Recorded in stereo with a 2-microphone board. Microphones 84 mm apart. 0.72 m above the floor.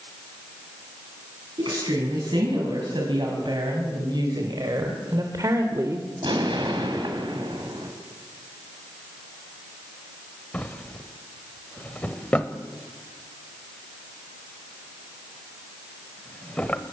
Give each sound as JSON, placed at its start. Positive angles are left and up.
{"t": 1.6, "sound": "a woman speaking", "side_deg": -70, "distance_m": 6.5}
{"t": 6.2, "sound": "an explosion", "side_deg": -65, "distance_m": 3.0}
{"t": 10.5, "sound": "a drawer", "side_deg": 15, "distance_m": 1.2}